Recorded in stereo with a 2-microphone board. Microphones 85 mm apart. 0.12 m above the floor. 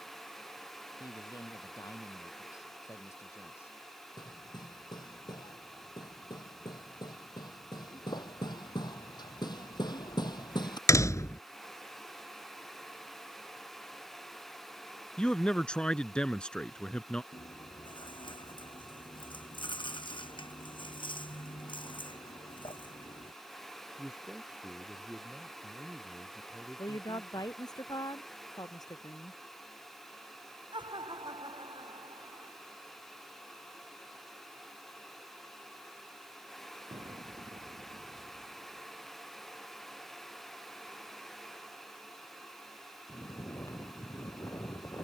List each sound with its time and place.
1.0 s a man speaking: 50° left (ahead or behind); by 3.8 s 30° left (ahead or behind)
4.2 s hammering: 60° left (ahead or behind)
10.9 s a door slam: 40° left (ahead or behind)
15.2 s a man speaking: 10° left (ahead or behind)
17.3 s chewing: 75° left (ahead or behind)
24.0 s a man speaking: 10° right (ahead or behind)
26.8 s a woman speaking: 50° left (ahead or behind)
30.7 s laughter: 65° right (ahead or behind)
36.9 s an explosion: 80° right
43.1 s snoring: 35° left (ahead or behind)